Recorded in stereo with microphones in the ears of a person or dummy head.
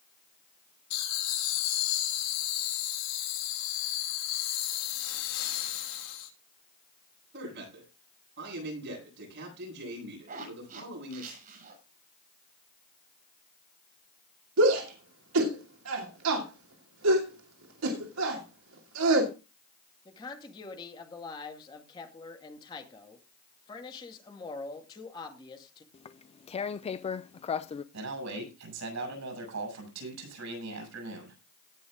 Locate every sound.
0.9 s laughter: 75° left (ahead or behind), 3 m
7.3 s a man speaking: 60° right (ahead or behind), 10 m
10.3 s a zipper: 45° right (ahead or behind), 6.5 m
14.6 s a shout: 85° right, 2.5 m
20.1 s a man speaking: 30° left (ahead or behind), 2 m
25.9 s tearing paper: 30° left (ahead or behind), 0.5 m
27.9 s a man speaking: 85° right, 6 m